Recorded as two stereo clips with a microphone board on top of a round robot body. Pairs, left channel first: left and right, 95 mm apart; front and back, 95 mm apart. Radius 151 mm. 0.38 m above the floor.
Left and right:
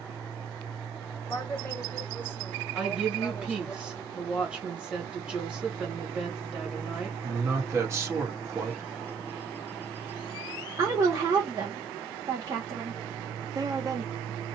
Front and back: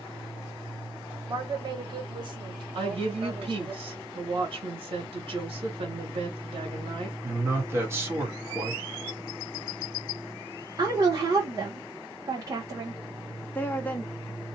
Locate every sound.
1.3 s a woman speaking: 155° left, 1.6 m
2.8 s a woman speaking: 170° right, 2 m
7.2 s a man speaking: 130° right, 1.5 m
10.8 s a woman speaking: 140° right, 1.4 m
13.6 s a woman speaking: 65° right, 1.1 m